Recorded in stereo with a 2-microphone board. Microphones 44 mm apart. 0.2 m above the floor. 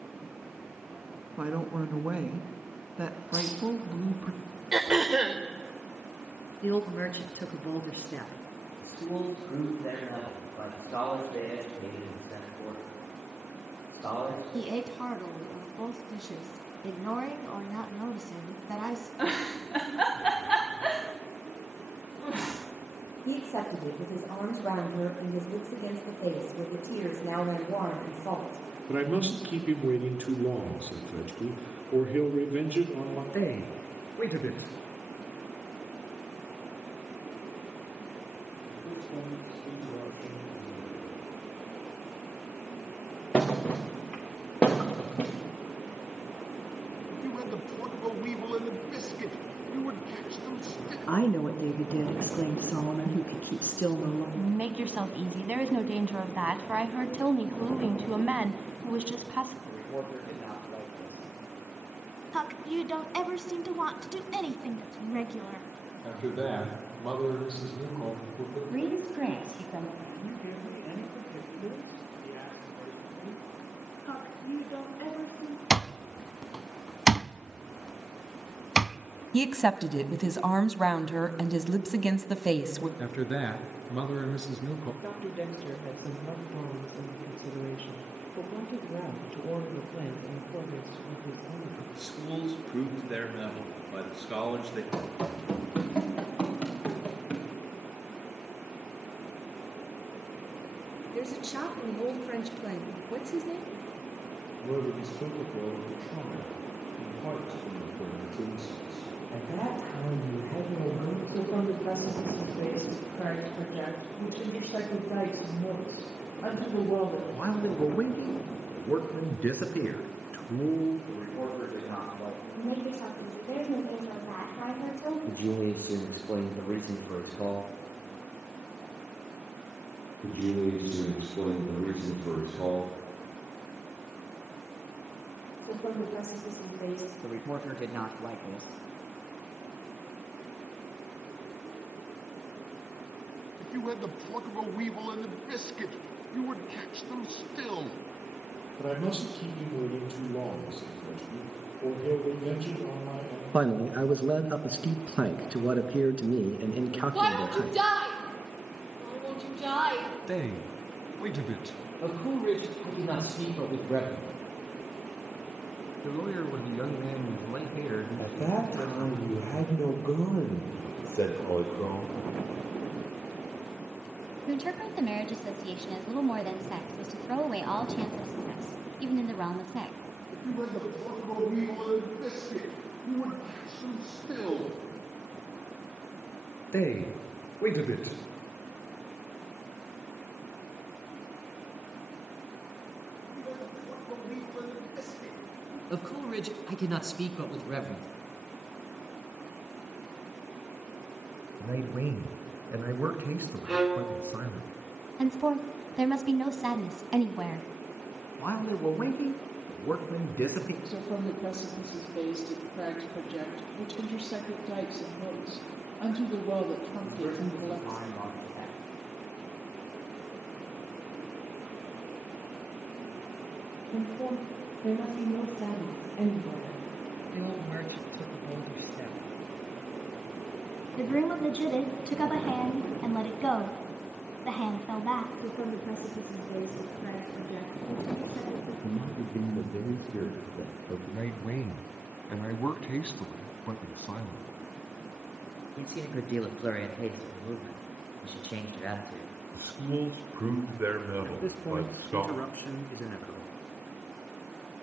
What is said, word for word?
if I don't run away, that frightful blue... The old merchant took a bolder step. Schools grew there level, by the scholars they educated and sent forth. Scholars? He ate heartily of both dishes, ignoring or not noticing that I... He accepted it with his arms round her and his lips against the face where the tears now ran warm and salt. But I mustn't keep him waiting too long, said Fledgeby, or he'll revenge it on my... Hey, wait a bit. You had the portable weevil and the biscuit. You would catch them still. I know what David did, exclaimed Solomon, who could keep still no longer. Make yourself easy. There is no danger of that, for I heard Tilney hallooing to a man who was just passing. The reporter did not like this. Huck, you don't ever seem to want to do anything that's regular. After that, Mother and Missus Newcomb were put... Greetings, Gramps, he come up. Can you give me any particulars? He asked urgently. Huck, you don't ever seem... He accepted it with his arms round her and his lips against the face. After that, Mother and Missus Newcomb... Doctor Dexter had some hard problems in consideration, but wanted Ralph to order the plant in accordance with his own. Schools proved their mettle by the scholars they... There's a chap in the old French play. What's his name? Word of his protocol of the trial. He fights from the friend's insults. At that time, you had no room to from the precipice of space, cracked project, which intersected dikes and moats, unto the world that while they were waiting, the workmen disappeared. Tools. The reporter did not like it. Make yourself easy. There's no danger of that, right, Herschel? Julian soon explained the reason for his call. Could you need to explain the reason for his call? So from the precipice in face. The reporter did not like this. If you had the pluck of a weevil and the biscuit, you would catch them still. But I mustn't keep him waiting too long, said Fledgeby, or he'll revenge it on my... Finally, I was led up a steep plank to what appeared to me an incalculable height. Why won't you die? Why won't you die? Hey, wait a bit. Of Coleridge, I did not speak but with brevity. The lawyer was a young man with light hair. At that time, you had no gun, said Polychrome. To interpret the marriage association as little more than sex was to throw away all chance of success, even in the realm of sex. If you had the pluck of a weevil and a biscuit, you would catch them still. Hey, wait a bit. Of Coleridge, I did not speak but with reverence. Night waned, and I worked hastily, but in silence. Henceforth, there must be no sadness anywhere. While they were waiting, the workmen disappeared. So from the precipice's base did cracks project, which intersected dikes and moats, unto the well that truncates and collects. Henceforth, there must be no sadness anywhere. The old merchant took a bolder step. The groom of the gibbet took up a hand and let it go. The hand fell back. So from the precipice's base of cracked projectiles, he became the very spirit of the night waned, and I worked hastily, but in silence. He'd seen a good deal of flurry and haste in movement. He should change their attitude. The schools proved their mettle. At this point, interruption is inevitable.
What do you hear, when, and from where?
1.4 s a woman speaking: 30° right (ahead or behind), 2.0 m
3.3 s a rattle: 80° left, 6.5 m
4.7 s throat clearing: 15° right (ahead or behind), 5 m
6.6 s a woman speaking: 30° left (ahead or behind), 2.5 m
8.8 s a man speaking: 65° left (ahead or behind), 10 m
14.5 s a woman speaking: 5° left (ahead or behind), 1.5 m
19.2 s a giggle: 15° left (ahead or behind), 6 m
23.2 s a woman speaking: 80° left, 6 m
28.9 s a man speaking: 20° right (ahead or behind), 3.5 m
33.3 s a man speaking: 50° left (ahead or behind), 3 m
38.7 s a man speaking: 60° left (ahead or behind), 8 m
43.3 s a thud: 25° left (ahead or behind), 3.5 m
47.1 s a man speaking: 20° right (ahead or behind), 1.3 m
51.1 s a woman speaking: 35° left (ahead or behind), 2.5 m
54.4 s a woman speaking: 30° right (ahead or behind), 1.3 m
59.7 s a man speaking: 25° left (ahead or behind), 5 m
62.3 s a woman speaking: 5° left (ahead or behind), 1.4 m
66.0 s a man speaking: 15° left (ahead or behind), 7.5 m
68.7 s a woman speaking: 20° right (ahead or behind), 5 m
70.0 s a man speaking: 45° left (ahead or behind), 5.5 m
74.0 s a woman speaking: 55° left (ahead or behind), 3 m
75.7 s an alarm clock: centre (ahead or behind), 0.6 m
79.3 s a woman speaking: 10° left (ahead or behind), 1.1 m
83.0 s a man speaking: 20° left (ahead or behind), 3 m
85.0 s a woman speaking: 20° left (ahead or behind), 3.5 m
92.0 s a man speaking: centre (ahead or behind), 3.5 m
94.9 s running footsteps: 15° left (ahead or behind), 5 m; by 97.5 s 25° left (ahead or behind), 6.5 m
101.1 s a woman speaking: 5° left (ahead or behind), 3 m
104.6 s a man speaking: centre (ahead or behind), 3.5 m
109.3 s a man speaking: 80° left, 10 m
111.3 s a woman speaking: 65° left (ahead or behind), 8.5 m
117.3 s a man speaking: 30° left (ahead or behind), 2.5 m
121.1 s a man speaking: 75° left (ahead or behind), 7.5 m
122.5 s a woman speaking: 80° left, 8.5 m
125.3 s a man speaking: 45° left (ahead or behind), 5 m
130.2 s a man speaking: 30° left (ahead or behind), 6.5 m
135.6 s a woman speaking: 75° left (ahead or behind), 9 m
137.2 s a man speaking: 25° right (ahead or behind), 1.5 m
143.6 s a man speaking: 20° right (ahead or behind), 1.0 m
148.8 s a man speaking: 10° left (ahead or behind), 7 m
153.5 s a man speaking: 25° right (ahead or behind), 1.9 m
157.2 s a shout: 10° right (ahead or behind), 5 m
160.3 s a man speaking: centre (ahead or behind), 1.1 m
162.0 s a man speaking: 30° left (ahead or behind), 7.5 m
166.0 s a man speaking: 35° left (ahead or behind), 2.5 m
168.2 s a man speaking: 75° left (ahead or behind), 4.5 m
174.5 s a woman speaking: 20° right (ahead or behind), 1.1 m
180.3 s a man speaking: centre (ahead or behind), 6 m
186.7 s a man speaking: 65° left (ahead or behind), 4 m
193.2 s a man speaking: 5° left (ahead or behind), 9 m
195.9 s a man speaking: 5° right (ahead or behind), 2.5 m
201.6 s a man speaking: 55° right (ahead or behind), 2 m
203.7 s a violin: 10° right (ahead or behind), 2 m
205.2 s a woman speaking: 10° right (ahead or behind), 1.3 m
208.4 s a man speaking: 50° left (ahead or behind), 2.5 m
210.8 s a woman speaking: 5° left (ahead or behind), 7 m
217.0 s a man speaking: 65° left (ahead or behind), 8 m
223.9 s a woman speaking: 40° left (ahead or behind), 5.5 m
227.3 s a woman speaking: 30° right (ahead or behind), 3 m
230.9 s a woman speaking: 25° left (ahead or behind), 1.3 m
235.4 s a woman speaking: 60° left (ahead or behind), 2.5 m
238.8 s a man speaking: 35° left (ahead or behind), 5.5 m
241.1 s a man speaking: 25° left (ahead or behind), 1.0 m
245.8 s a man speaking: 25° left (ahead or behind), 3.5 m
249.5 s a man speaking: 55° right (ahead or behind), 2 m
251.2 s a man speaking: 45° left (ahead or behind), 1.8 m